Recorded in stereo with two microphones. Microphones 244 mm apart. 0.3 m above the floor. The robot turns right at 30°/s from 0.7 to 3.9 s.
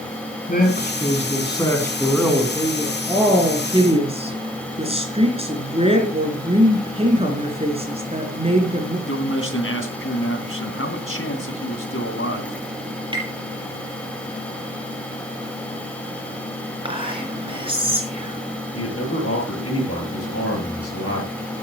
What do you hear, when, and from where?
0.5 s a man speaking: 135° left, 3 m; by 2.5 s 170° right, 3 m
2.5 s a woman speaking: 165° left, 3.5 m; by 9.0 s 155° right, 3.5 m
9.1 s a man speaking: 60° left (ahead or behind), 2.5 m
13.1 s tapping: 20° right (ahead or behind), 6.5 m
16.9 s whispering: 20° right (ahead or behind), 5 m
18.7 s a man speaking: 65° left (ahead or behind), 6.5 m